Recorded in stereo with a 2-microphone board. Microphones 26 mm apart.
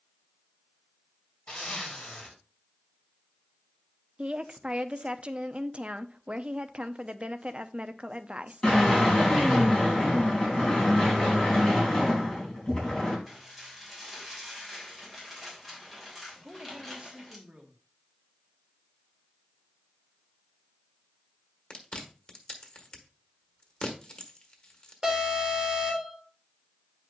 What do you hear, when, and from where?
1.5 s a zipper: 55° left (ahead or behind), 3 m
4.2 s a woman speaking: 50° right (ahead or behind), 0.5 m
8.6 s a drill: 30° left (ahead or behind), 4 m
13.3 s dishes clattering: 5° left (ahead or behind), 3.5 m
16.4 s a woman speaking: 45° right (ahead or behind), 1.7 m
21.7 s chewing: 45° left (ahead or behind), 1.4 m
25.0 s an alarm: 15° right (ahead or behind), 3.5 m